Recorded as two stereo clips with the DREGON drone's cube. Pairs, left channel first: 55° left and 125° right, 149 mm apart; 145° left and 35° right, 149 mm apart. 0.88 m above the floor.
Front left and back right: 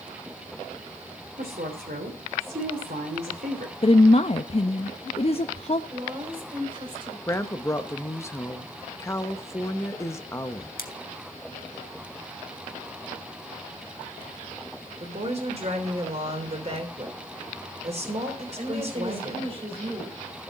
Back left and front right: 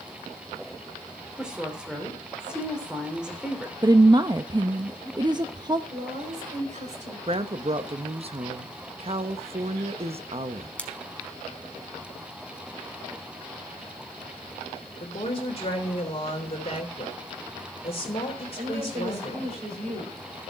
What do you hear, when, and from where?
1.4 s a woman speaking: 120° right, 3 m
3.8 s a woman speaking: 20° left, 0.5 m
5.9 s a woman speaking: 70° right, 3 m
7.3 s a woman speaking: 10° right, 0.8 m
10.8 s scissors: 65° left, 1.2 m
15.0 s a woman speaking: 165° right, 3 m
18.6 s a woman speaking: 75° right, 4.5 m